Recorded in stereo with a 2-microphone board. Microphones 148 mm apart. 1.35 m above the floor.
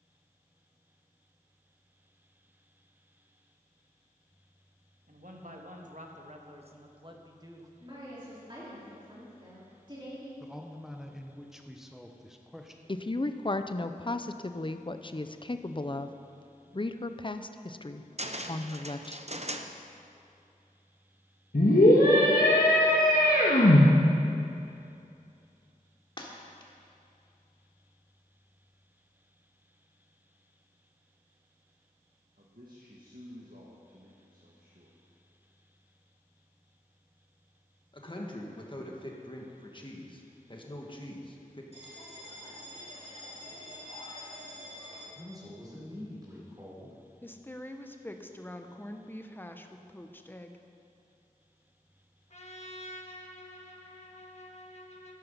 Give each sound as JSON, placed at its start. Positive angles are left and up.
{"t": 5.1, "sound": "a man speaking", "side_deg": -70, "distance_m": 1.7}
{"t": 7.8, "sound": "a woman speaking", "side_deg": -35, "distance_m": 2.5}
{"t": 10.4, "sound": "a man speaking", "side_deg": -5, "distance_m": 1.0}
{"t": 12.9, "sound": "a woman speaking", "side_deg": 35, "distance_m": 0.5}
{"t": 18.2, "sound": "a cupboard door", "side_deg": -50, "distance_m": 0.7}
{"t": 21.5, "sound": "a scream", "side_deg": 75, "distance_m": 1.8}
{"t": 26.2, "sound": "breaking glass", "side_deg": 35, "distance_m": 1.8}
{"t": 32.4, "sound": "a man speaking", "side_deg": -75, "distance_m": 1.5}
{"t": 37.9, "sound": "a man speaking", "side_deg": 35, "distance_m": 1.6}
{"t": 41.7, "sound": "a bell", "side_deg": 40, "distance_m": 2.5}
{"t": 45.1, "sound": "a man speaking", "side_deg": -25, "distance_m": 4.0}
{"t": 47.2, "sound": "a woman speaking", "side_deg": 15, "distance_m": 0.8}
{"t": 52.3, "sound": "a trumpet", "side_deg": 50, "distance_m": 1.4}